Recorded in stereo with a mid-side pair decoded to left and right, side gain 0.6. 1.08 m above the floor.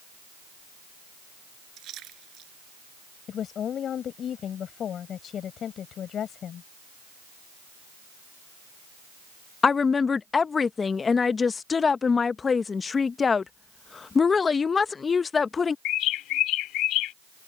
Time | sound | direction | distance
1.8 | a splash | 60° right | ?
3.3 | a woman speaking | 45° left | ?
9.6 | a woman speaking | 30° left | ?
15.8 | a bird | 65° left | ?